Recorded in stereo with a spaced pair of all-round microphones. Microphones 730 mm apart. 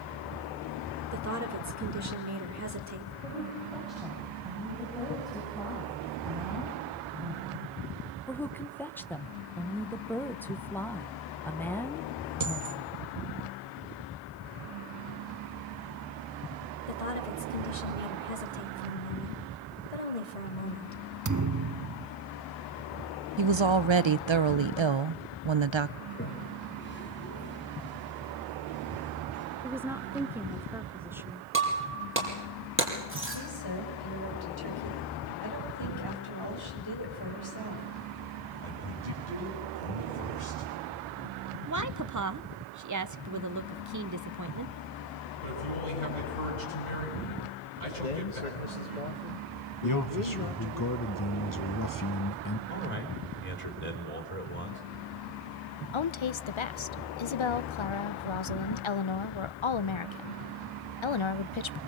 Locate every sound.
1.1 s a woman speaking: 20° right (ahead or behind), 3.5 m
3.2 s a woman speaking: centre (ahead or behind), 9 m
8.3 s a woman speaking: 5° left (ahead or behind), 0.9 m
12.4 s a dropped coin: 50° right (ahead or behind), 1.5 m
16.9 s a woman speaking: 60° left (ahead or behind), 2.5 m
21.2 s a thud: 25° right (ahead or behind), 0.6 m
23.4 s a woman speaking: 40° right (ahead or behind), 0.7 m
26.0 s a toilet flushing: 15° left (ahead or behind), 1.2 m
29.6 s a woman speaking: 5° right (ahead or behind), 0.6 m
31.5 s breaking glass: 15° right (ahead or behind), 5 m
33.3 s a woman speaking: 30° left (ahead or behind), 6.5 m
38.6 s a man speaking: 60° left (ahead or behind), 5.5 m
41.7 s a woman speaking: 25° right (ahead or behind), 0.6 m
45.4 s a man speaking: 70° left (ahead or behind), 9 m
48.0 s a man speaking: 60° left (ahead or behind), 1.5 m
49.8 s a man speaking: 25° left (ahead or behind), 0.8 m
52.7 s a man speaking: 45° right (ahead or behind), 3.5 m
55.9 s a woman speaking: 45° left (ahead or behind), 0.5 m